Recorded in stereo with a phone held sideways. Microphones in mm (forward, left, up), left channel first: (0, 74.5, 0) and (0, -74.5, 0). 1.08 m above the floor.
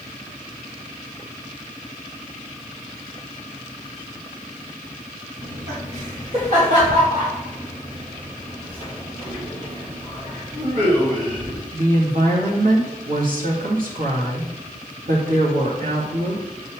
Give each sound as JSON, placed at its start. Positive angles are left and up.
{"t": 5.4, "sound": "laughter", "side_deg": -55, "distance_m": 1.4}
{"t": 11.7, "sound": "a woman speaking", "side_deg": -70, "distance_m": 2.0}